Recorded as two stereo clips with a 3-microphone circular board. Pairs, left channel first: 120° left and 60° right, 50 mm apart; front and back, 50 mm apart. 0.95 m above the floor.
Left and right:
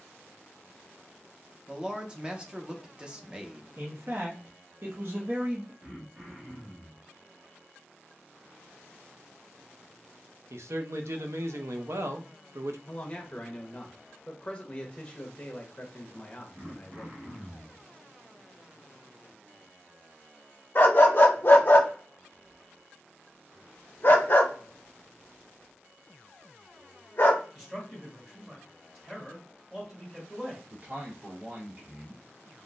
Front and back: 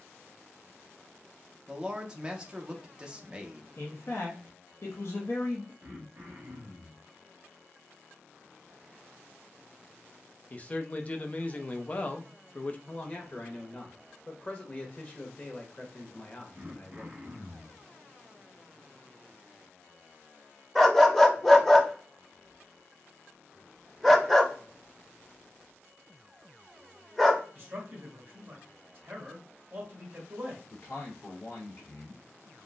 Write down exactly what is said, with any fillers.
The Lord's master looked dismayed. In fact, it was a very... He certainly did amazingly well, for which... How long after, I know not. But presently a tissue of daylight crept into my eyes, and I woke. Destructive emotions like terror ought to be kept away. The time for wine came.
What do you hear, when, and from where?
1.7 s a man speaking: 120° right, 0.6 m
3.8 s a man speaking: 25° right, 0.7 m
5.8 s throat clearing: 120° right, 1.1 m
10.5 s a man speaking: 60° right, 0.5 m
12.9 s a man speaking: 55° left, 0.9 m
16.6 s throat clearing: 115° right, 0.8 m
20.8 s a dog barking: 85° left, 0.6 m
27.6 s a man speaking: 130° right, 1.9 m
30.7 s a man speaking: 15° right, 1.3 m